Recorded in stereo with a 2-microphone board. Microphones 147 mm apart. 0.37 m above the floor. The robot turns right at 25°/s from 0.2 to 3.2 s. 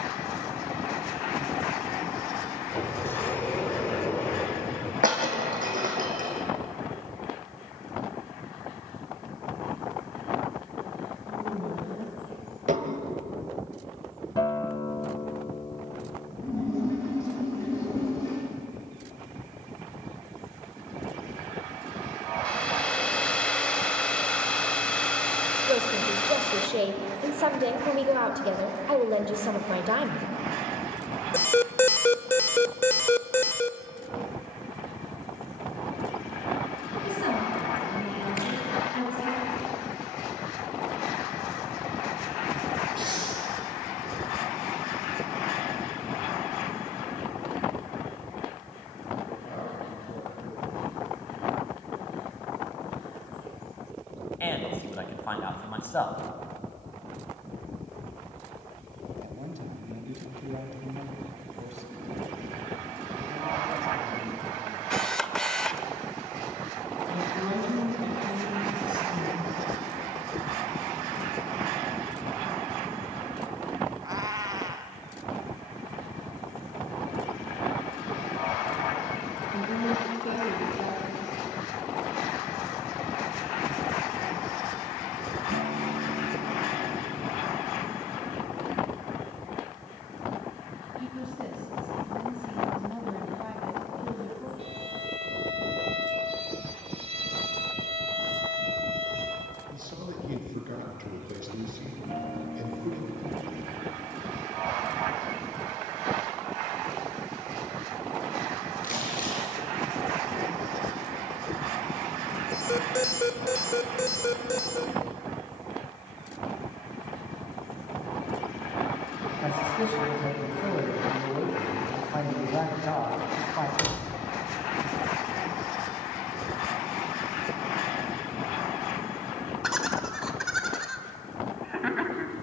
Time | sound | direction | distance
2.7 | a sliding door | 15° left (ahead or behind) | 0.9 m
5.0 | breaking glass | 70° right (ahead or behind) | 3.5 m
11.3 | a woman speaking | 45° right (ahead or behind) | 3.5 m
12.7 | dishes clattering | 60° right (ahead or behind) | 1.1 m
14.4 | a guitar | 30° left (ahead or behind) | 0.7 m
16.4 | a splash | 25° left (ahead or behind) | 7 m
22.4 | a hair dryer | 10° left (ahead or behind) | 1.2 m
25.7 | a woman speaking | 40° right (ahead or behind) | 1.1 m
31.3 | an alarm | 15° left (ahead or behind) | 0.5 m
37.0 | a woman speaking | 75° left (ahead or behind) | 5.5 m
38.4 | a clap | 80° left | 7 m
43.0 | breathing | 30° right (ahead or behind) | 4 m
49.2 | a man speaking | 75° left (ahead or behind) | 8 m
54.4 | a man speaking | 15° left (ahead or behind) | 2 m
59.2 | a man speaking | 55° right (ahead or behind) | 2.5 m
64.9 | a camera shutter | 5° left (ahead or behind) | 0.7 m
67.1 | a woman speaking | 30° right (ahead or behind) | 4.5 m
74.0 | a cat meowing | 25° right (ahead or behind) | 1.0 m
79.5 | a woman speaking | 60° left (ahead or behind) | 3.5 m
85.5 | a guitar | 80° right | 0.6 m
91.0 | a woman speaking | 5° right (ahead or behind) | 2 m
94.6 | a violin | 45° right (ahead or behind) | 1.4 m
99.7 | a man speaking | 70° right (ahead or behind) | 4.5 m
102.0 | a guitar | 45° left (ahead or behind) | 10 m
108.8 | crumpling | 70° left (ahead or behind) | 6 m
112.5 | an alarm | 20° left (ahead or behind) | 1.5 m
119.4 | a man speaking | 10° left (ahead or behind) | 2.5 m
123.8 | a door slam | 10° left (ahead or behind) | 0.8 m
129.6 | laughter | 5° right (ahead or behind) | 2.5 m